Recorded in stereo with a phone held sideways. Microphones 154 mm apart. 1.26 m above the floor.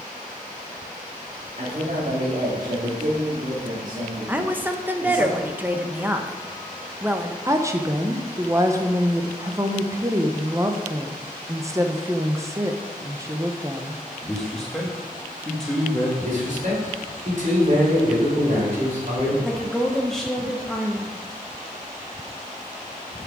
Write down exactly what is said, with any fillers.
I think I'm on the edge of a giving difference. I was something better when he traded me off. Well, Ichiban, the wise woman, would have only pitied and loved her, instead of feeling sick when she looked at him. Disrespect? He too read disrespect? He too read the biblical narratives already. Like a golden shielded armor.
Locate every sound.
1.6 s a man speaking: 60° right (ahead or behind), 2.5 m
4.3 s a woman speaking: 10° right (ahead or behind), 0.8 m
7.5 s a woman speaking: 20° right (ahead or behind), 0.8 m
14.2 s a man speaking: centre (ahead or behind), 1.8 m
16.2 s a man speaking: 55° right (ahead or behind), 4.5 m
19.4 s a woman speaking: centre (ahead or behind), 0.8 m